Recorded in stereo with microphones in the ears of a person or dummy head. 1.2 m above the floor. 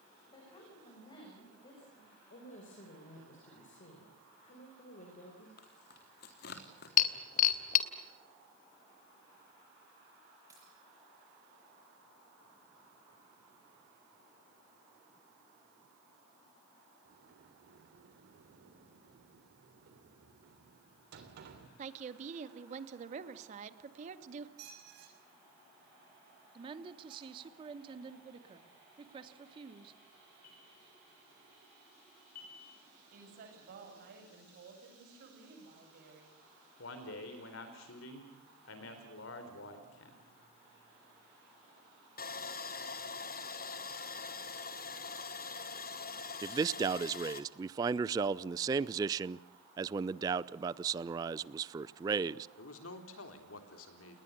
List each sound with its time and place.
0.3 s a woman speaking: 30° left (ahead or behind), 6.5 m
2.3 s a woman speaking: 45° left (ahead or behind), 4 m
5.6 s tearing paper: 60° left (ahead or behind), 3.5 m
7.0 s breaking glass: 45° left (ahead or behind), 2 m
10.5 s a dropped coin: 15° right (ahead or behind), 9.5 m
17.1 s a sliding door: 55° right (ahead or behind), 3 m
21.8 s a woman speaking: 45° right (ahead or behind), 2.5 m
24.6 s a squeak: 55° right (ahead or behind), 5.5 m
26.6 s a woman speaking: 30° right (ahead or behind), 2.5 m
30.4 s a bell: 55° left (ahead or behind), 6.5 m
33.1 s a woman speaking: 50° right (ahead or behind), 8.5 m
36.8 s a man speaking: 75° left (ahead or behind), 3.5 m
42.2 s sawing: 45° left (ahead or behind), 1.3 m
46.4 s a man speaking: 20° right (ahead or behind), 0.6 m
52.6 s a man speaking: 85° left, 3.5 m